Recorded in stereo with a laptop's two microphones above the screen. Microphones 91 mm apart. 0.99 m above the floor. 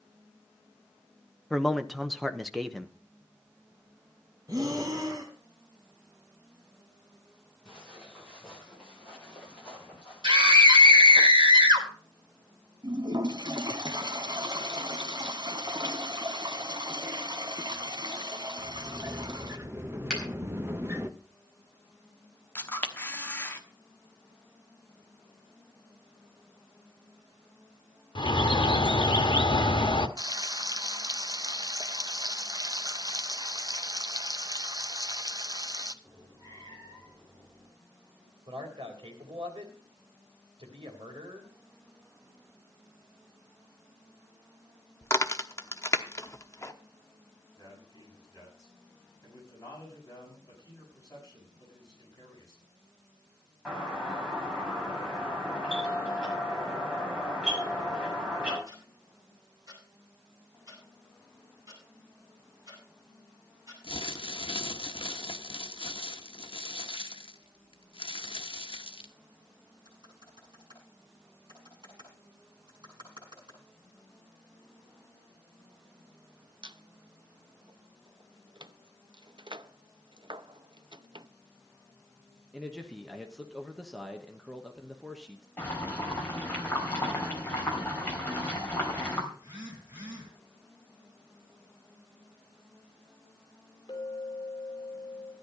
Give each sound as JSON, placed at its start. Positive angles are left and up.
{"t": 1.5, "sound": "a man speaking", "side_deg": 0, "distance_m": 0.9}
{"t": 4.5, "sound": "breathing", "side_deg": -40, "distance_m": 2.5}
{"t": 7.7, "sound": "footsteps", "side_deg": 5, "distance_m": 9.5}
{"t": 10.2, "sound": "a scream", "side_deg": -60, "distance_m": 4.5}
{"t": 12.8, "sound": "a toilet flushing", "side_deg": -55, "distance_m": 1.3}
{"t": 18.6, "sound": "a sliding door", "side_deg": -25, "distance_m": 0.8}
{"t": 20.1, "sound": "a finger snap", "side_deg": 5, "distance_m": 4.5}
{"t": 22.6, "sound": "a camera shutter", "side_deg": 25, "distance_m": 1.1}
{"t": 28.1, "sound": "a bird", "side_deg": 65, "distance_m": 1.0}
{"t": 30.2, "sound": "frying", "side_deg": -45, "distance_m": 0.7}
{"t": 36.0, "sound": "a cat meowing", "side_deg": -40, "distance_m": 7.0}
{"t": 38.5, "sound": "a man speaking", "side_deg": -65, "distance_m": 3.5}
{"t": 45.0, "sound": "a crack", "side_deg": 35, "distance_m": 0.9}
{"t": 47.6, "sound": "a man speaking", "side_deg": 40, "distance_m": 6.5}
{"t": 53.6, "sound": "a doorbell", "side_deg": -5, "distance_m": 7.5}
{"t": 58.7, "sound": "ticking", "side_deg": -35, "distance_m": 8.0}
{"t": 63.8, "sound": "crumpling", "side_deg": 75, "distance_m": 1.2}
{"t": 69.8, "sound": "typing on a keyboard", "side_deg": -55, "distance_m": 8.0}
{"t": 76.6, "sound": "a squeak", "side_deg": -60, "distance_m": 0.7}
{"t": 82.5, "sound": "a man speaking", "side_deg": 0, "distance_m": 1.1}
{"t": 85.6, "sound": "boiling", "side_deg": 20, "distance_m": 3.0}
{"t": 89.3, "sound": "a phone buzzing", "side_deg": -25, "distance_m": 4.0}
{"t": 93.9, "sound": "a clink", "side_deg": 55, "distance_m": 3.5}